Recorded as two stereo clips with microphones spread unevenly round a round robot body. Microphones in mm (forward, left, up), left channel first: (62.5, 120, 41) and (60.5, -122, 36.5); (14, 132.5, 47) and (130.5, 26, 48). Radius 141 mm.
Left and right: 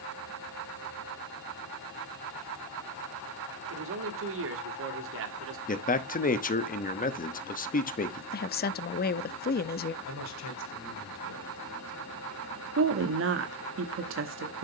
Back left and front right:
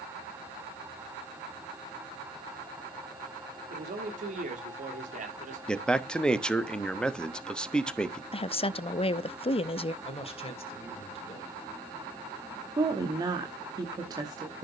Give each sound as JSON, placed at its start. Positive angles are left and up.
{"t": 3.7, "sound": "a man speaking", "azimuth_deg": -75, "distance_m": 2.0}
{"t": 5.7, "sound": "a man speaking", "azimuth_deg": 55, "distance_m": 1.0}
{"t": 8.3, "sound": "a woman speaking", "azimuth_deg": 110, "distance_m": 0.6}
{"t": 10.0, "sound": "a man speaking", "azimuth_deg": 85, "distance_m": 3.0}
{"t": 12.8, "sound": "a woman speaking", "azimuth_deg": -105, "distance_m": 1.0}